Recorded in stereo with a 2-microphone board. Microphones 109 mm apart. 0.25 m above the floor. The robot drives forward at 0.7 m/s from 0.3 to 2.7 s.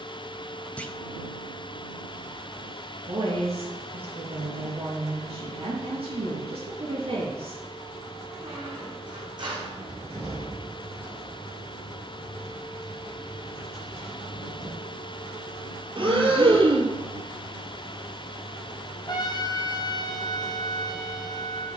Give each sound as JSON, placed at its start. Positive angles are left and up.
{"t": 0.8, "sound": "a clunk", "side_deg": 15, "distance_m": 0.6}
{"t": 3.1, "sound": "a woman speaking", "side_deg": -65, "distance_m": 4.0}
{"t": 8.3, "sound": "a squeak", "side_deg": -45, "distance_m": 3.5}
{"t": 9.8, "sound": "a cupboard door", "side_deg": -65, "distance_m": 5.5}
{"t": 16.0, "sound": "breathing", "side_deg": -55, "distance_m": 1.6}
{"t": 19.1, "sound": "a trumpet", "side_deg": 45, "distance_m": 1.0}